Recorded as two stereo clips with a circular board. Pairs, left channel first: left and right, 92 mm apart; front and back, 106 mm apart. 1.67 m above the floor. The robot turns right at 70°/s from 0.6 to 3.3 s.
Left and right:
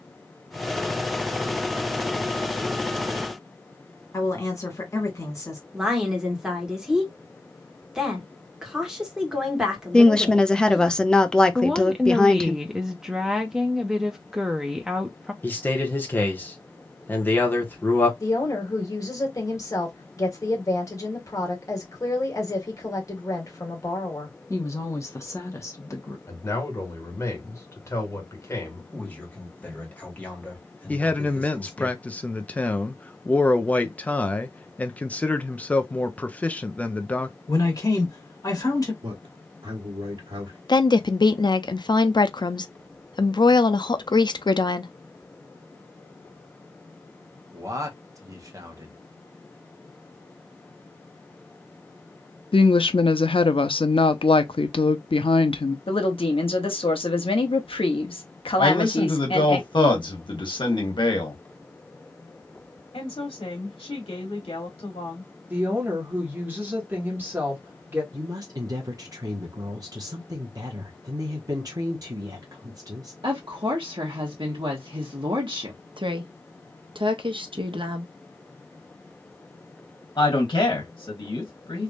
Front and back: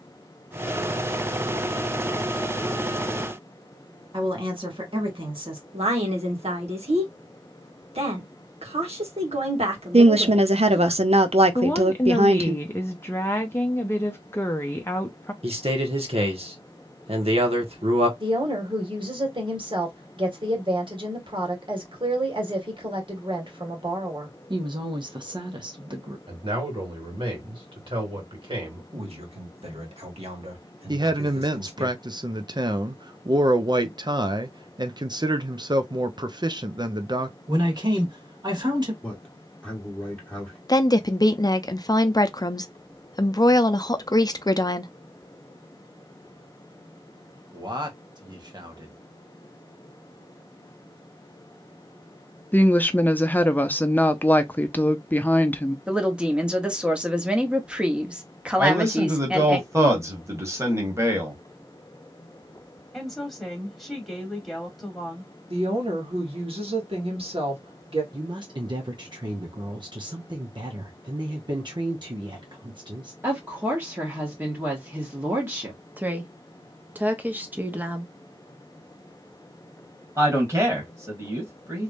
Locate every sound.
4.1 s a woman speaking: 145° left, 2.5 m
5.7 s a woman speaking: 175° right, 1.8 m
9.9 s a woman speaking: 170° left, 0.6 m
11.6 s a woman speaking: 15° right, 0.6 m
15.4 s a man speaking: 160° left, 1.3 m
18.2 s a woman speaking: 140° left, 1.8 m
24.5 s a woman speaking: 145° left, 1.3 m
26.3 s a man speaking: 145° left, 2 m
28.9 s a man speaking: 160° left, 2 m
30.9 s a man speaking: 155° left, 0.6 m
37.5 s a man speaking: 135° left, 1.8 m
39.0 s a man speaking: 80° right, 1.3 m
40.7 s a woman speaking: 50° left, 0.5 m
47.5 s a man speaking: 140° right, 1.3 m
52.5 s a woman speaking: 70° left, 0.6 m
55.9 s a woman speaking: 100° left, 1.0 m
58.6 s a man speaking: 120° left, 1.6 m
62.9 s a woman speaking: 90° left, 1.5 m
65.5 s a woman speaking: 160° right, 1.9 m
68.1 s a woman speaking: 135° right, 0.9 m
73.2 s a woman speaking: 115° right, 1.3 m
76.0 s a woman speaking: 110° right, 0.9 m
80.2 s a man speaking: 125° left, 1.7 m